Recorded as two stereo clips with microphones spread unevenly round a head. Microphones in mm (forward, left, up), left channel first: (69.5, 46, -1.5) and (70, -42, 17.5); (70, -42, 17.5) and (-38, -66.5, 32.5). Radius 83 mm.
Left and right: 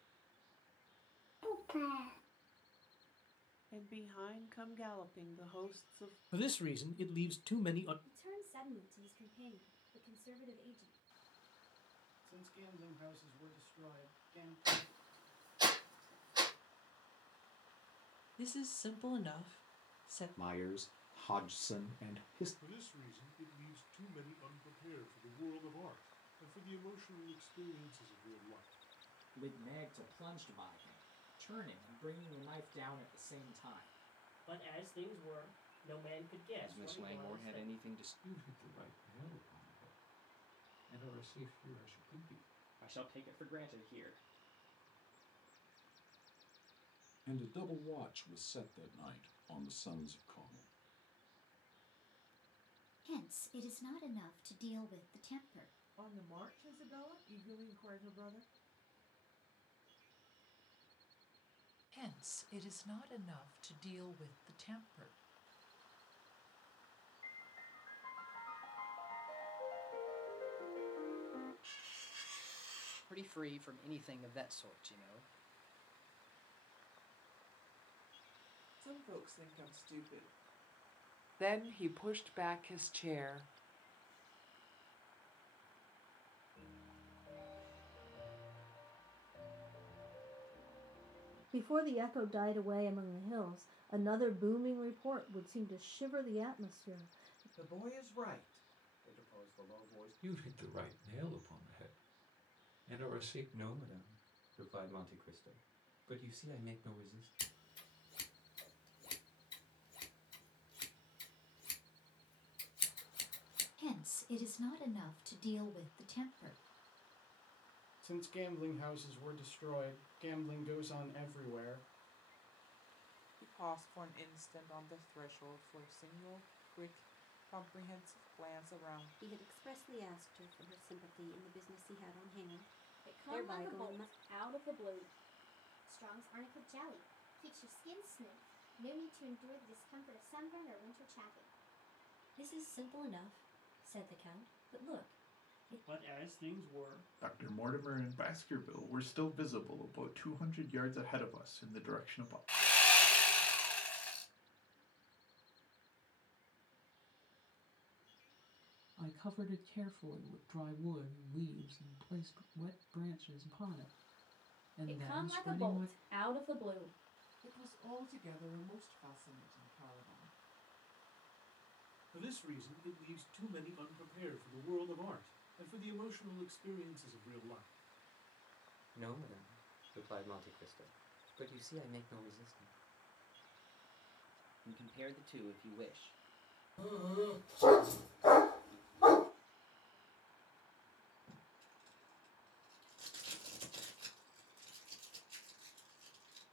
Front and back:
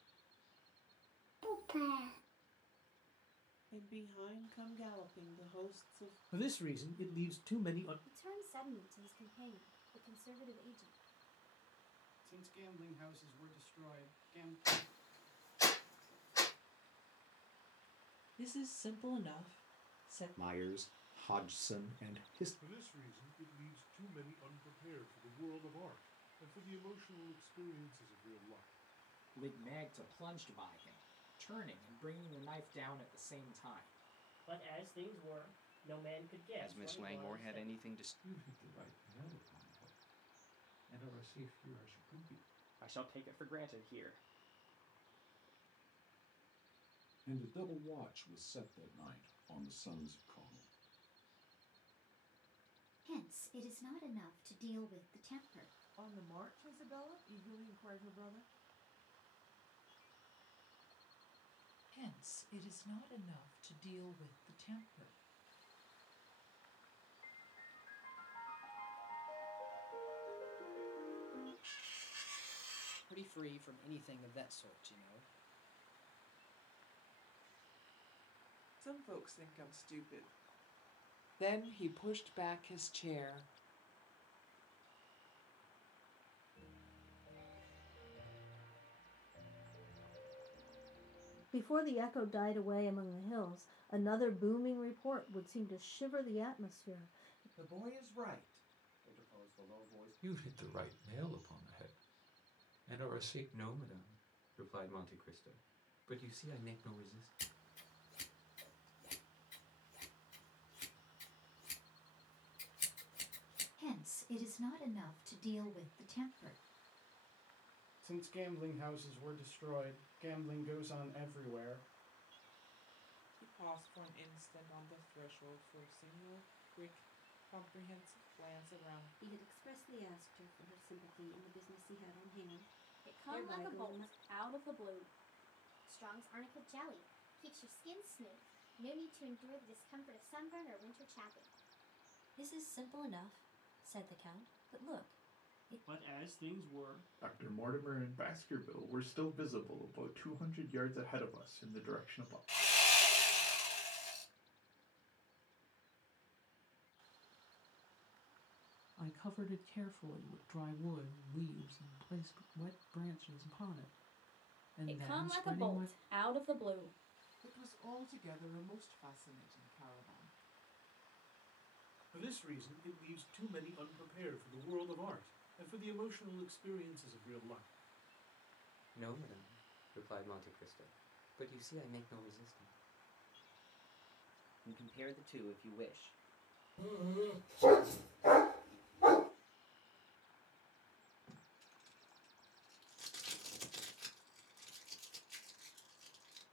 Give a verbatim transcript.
And behind come galloping the hosts of... For this reason, it leaves too many... Un- he turned suddenly to his companion, the conservative agent. Since gambling houses were destroyed, gambling... This is simple enough, said Myers, Hodgson, and his... For this reason, it leaves too many unprepared for the world of art and for the emotional experiences of real life. Lig Magda plunged by him, turning and bringing the knife down at the same time. But as things were, no man could guess. Has Miss Langmore had anything to... You hit the right nail upon the book, and are as safe here as you could be. I shall take it for granted here. And a double watch was set that night on the sons of Connell. Hence, it is not enough to deal with the Templar. On the march, Isabella? Eagerly inquired her brother. Hence, it is not enough to deal with the Templar. Pretty free from anything of that sort, you know. Some folks think I'm stupid. Then he pushed back his chair. Before the echo died away among the hills, another booming report would seem to shiver the atmosphere. The boy is right, interposed the low voice. You hit the right nail upon the head. And are a safe... No, madame, replied Monte Cristo. But you see I make no resistance. Hence, it is not enough to deal with the Templar. Since gambling houses were destroyed, gambling goes on everywhere. He paused for an instant on the threshold for a single, quick, comprehensive glance around. He had expressly asked her for her sympathy in the business he had on hand. It comes like a bolt out of the blue. Strong's arnica jelly keeps your skin smooth. No need to endure the discomfort of sunburn or winter chapping. This is simple enough, said the Count, but look. It... But as things were... Doctor Mortimer and Baskerville were still visible about two hundred yards ahead of us in the direction of... I covered it carefully with dry wood and leaves and placed wet branches upon it. And it then come like a bolt my... out of the blue. It was altogether a most fascinating caravan. For this reason, it leaves too many unprepared for the world of art and for the emotional experiences of real life. No, madame, replied Monte Cristo. But you see I make no resistance. You can compare the two if you wish.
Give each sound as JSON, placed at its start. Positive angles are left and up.
{"t": 1.4, "sound": "a child speaking", "azimuth_deg": -145, "distance_m": 0.6}
{"t": 3.7, "sound": "a woman speaking", "azimuth_deg": 20, "distance_m": 0.9}
{"t": 6.3, "sound": "a man speaking", "azimuth_deg": 75, "distance_m": 0.6}
{"t": 8.1, "sound": "a woman speaking", "azimuth_deg": -105, "distance_m": 1.7}
{"t": 12.2, "sound": "a man speaking", "azimuth_deg": -80, "distance_m": 2.5}
{"t": 14.7, "sound": "a whoosh", "azimuth_deg": -45, "distance_m": 0.8}
{"t": 18.4, "sound": "a woman speaking", "azimuth_deg": 70, "distance_m": 1.0}
{"t": 20.4, "sound": "a man speaking", "azimuth_deg": 150, "distance_m": 0.5}
{"t": 22.6, "sound": "a man speaking", "azimuth_deg": 110, "distance_m": 1.0}
{"t": 29.4, "sound": "a man speaking", "azimuth_deg": -55, "distance_m": 1.9}
{"t": 34.5, "sound": "a man speaking", "azimuth_deg": 105, "distance_m": 1.5}
{"t": 36.6, "sound": "a man speaking", "azimuth_deg": -70, "distance_m": 0.7}
{"t": 38.2, "sound": "a man speaking", "azimuth_deg": 100, "distance_m": 1.6}
{"t": 42.8, "sound": "a man speaking", "azimuth_deg": -110, "distance_m": 0.6}
{"t": 47.3, "sound": "a man speaking", "azimuth_deg": 80, "distance_m": 1.0}
{"t": 53.0, "sound": "a woman speaking", "azimuth_deg": 95, "distance_m": 1.1}
{"t": 56.0, "sound": "a woman speaking", "azimuth_deg": -105, "distance_m": 1.8}
{"t": 61.9, "sound": "a woman speaking", "azimuth_deg": -5, "distance_m": 1.0}
{"t": 67.2, "sound": "a piano", "azimuth_deg": 75, "distance_m": 1.3}
{"t": 71.6, "sound": "cutlery clinking", "azimuth_deg": -100, "distance_m": 1.8}
{"t": 73.1, "sound": "a man speaking", "azimuth_deg": -10, "distance_m": 0.7}
{"t": 78.8, "sound": "a woman speaking", "azimuth_deg": -70, "distance_m": 1.5}
{"t": 81.4, "sound": "a woman speaking", "azimuth_deg": -15, "distance_m": 0.9}
{"t": 86.6, "sound": "a piano", "azimuth_deg": 50, "distance_m": 1.6}
{"t": 91.5, "sound": "a woman speaking", "azimuth_deg": -45, "distance_m": 0.5}
{"t": 97.6, "sound": "a man speaking", "azimuth_deg": 120, "distance_m": 1.2}
{"t": 100.2, "sound": "a man speaking", "azimuth_deg": -110, "distance_m": 1.3}
{"t": 103.5, "sound": "a man speaking", "azimuth_deg": -65, "distance_m": 2.5}
{"t": 107.4, "sound": "scissors", "azimuth_deg": 65, "distance_m": 1.8}
{"t": 113.8, "sound": "a woman speaking", "azimuth_deg": 80, "distance_m": 1.5}
{"t": 118.0, "sound": "a man speaking", "azimuth_deg": 115, "distance_m": 1.1}
{"t": 123.4, "sound": "a woman speaking", "azimuth_deg": 40, "distance_m": 0.9}
{"t": 129.2, "sound": "a woman speaking", "azimuth_deg": -5, "distance_m": 0.8}
{"t": 133.1, "sound": "a woman speaking", "azimuth_deg": -105, "distance_m": 2.0}
{"t": 135.9, "sound": "a woman speaking", "azimuth_deg": -80, "distance_m": 1.4}
{"t": 142.4, "sound": "a woman speaking", "azimuth_deg": -105, "distance_m": 1.9}
{"t": 145.9, "sound": "a man speaking", "azimuth_deg": -115, "distance_m": 1.6}
{"t": 147.2, "sound": "a man speaking", "azimuth_deg": 95, "distance_m": 1.1}
{"t": 152.5, "sound": "sawing", "azimuth_deg": 10, "distance_m": 1.4}
{"t": 159.0, "sound": "a woman speaking", "azimuth_deg": -55, "distance_m": 1.8}
{"t": 164.9, "sound": "a woman speaking", "azimuth_deg": -130, "distance_m": 1.0}
{"t": 167.4, "sound": "a woman speaking", "azimuth_deg": -105, "distance_m": 2.5}
{"t": 172.1, "sound": "a man speaking", "azimuth_deg": -90, "distance_m": 1.9}
{"t": 178.9, "sound": "a man speaking", "azimuth_deg": -45, "distance_m": 1.2}
{"t": 184.7, "sound": "a man speaking", "azimuth_deg": -55, "distance_m": 0.7}
{"t": 186.8, "sound": "a dog barking", "azimuth_deg": 65, "distance_m": 1.9}
{"t": 191.3, "sound": "tape being pulled", "azimuth_deg": -75, "distance_m": 2.0}